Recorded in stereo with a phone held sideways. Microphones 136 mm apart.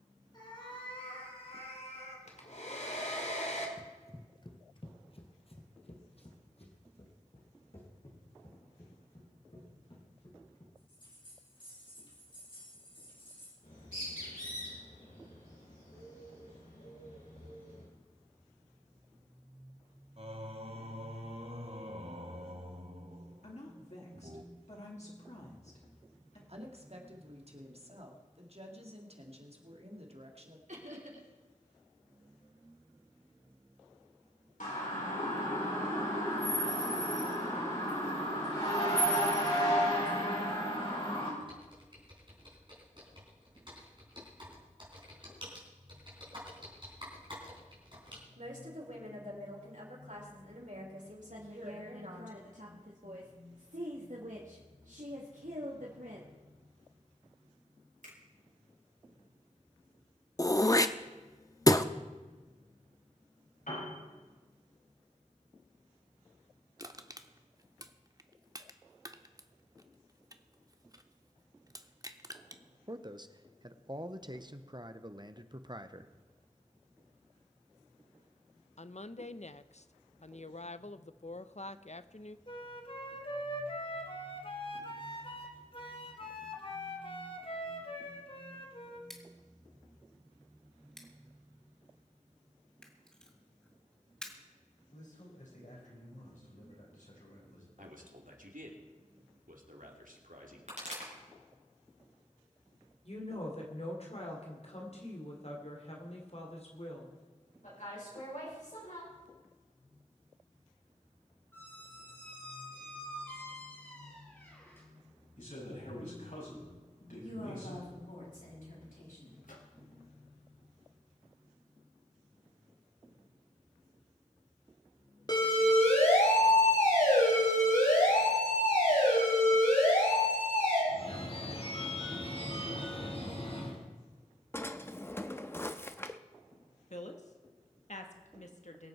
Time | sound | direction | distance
0.3 | a cat meowing | 30° left (ahead or behind) | 3 m
2.3 | a hair dryer | 55° left (ahead or behind) | 2 m
3.8 | running footsteps | 15° left (ahead or behind) | 1.1 m
10.8 | a bell | 35° left (ahead or behind) | 4.5 m
13.6 | a bird | 85° left | 7 m
20.2 | singing | 50° right (ahead or behind) | 1.2 m
23.4 | a woman speaking | 55° left (ahead or behind) | 2.5 m
26.5 | a woman speaking | 50° right (ahead or behind) | 2 m
30.7 | laughter | 65° right (ahead or behind) | 3 m
34.6 | a siren | 75° left (ahead or behind) | 4 m
41.4 | typing on a keyboard | 35° right (ahead or behind) | 4 m
48.4 | a woman speaking | 70° right (ahead or behind) | 4.5 m
51.3 | a woman speaking | 65° right (ahead or behind) | 2.0 m
58.0 | a finger snap | 70° right (ahead or behind) | 4 m
60.4 | throat clearing | 25° left (ahead or behind) | 0.6 m
63.7 | a piano | 80° left | 7 m
66.8 | crushing | 25° right (ahead or behind) | 0.7 m
72.9 | a man speaking | 35° right (ahead or behind) | 0.7 m
78.8 | a woman speaking | 55° left (ahead or behind) | 0.6 m
82.5 | a flute | 40° left (ahead or behind) | 1.6 m
89.1 | scissors | 5° left (ahead or behind) | 2.5 m
92.8 | a camera shutter | 5° left (ahead or behind) | 2 m
94.9 | a man speaking | 65° left (ahead or behind) | 5 m
97.8 | a man speaking | 80° right | 2.5 m
100.7 | a pop | 60° right (ahead or behind) | 5 m
103.0 | a woman speaking | 50° left (ahead or behind) | 2.5 m
107.6 | a woman speaking | 65° left (ahead or behind) | 5.5 m
111.5 | a squeak | 15° left (ahead or behind) | 3.5 m
115.4 | a man speaking | 80° left | 8.5 m
117.2 | a woman speaking | 85° left | 6.5 m
119.4 | a microwave | 75° left (ahead or behind) | 1.9 m
125.3 | a siren | 30° left (ahead or behind) | 2 m
130.9 | a phone ringing | 45° left (ahead or behind) | 1.7 m
134.5 | a drawer | 20° left (ahead or behind) | 0.6 m
136.9 | a woman speaking | 60° left (ahead or behind) | 1.1 m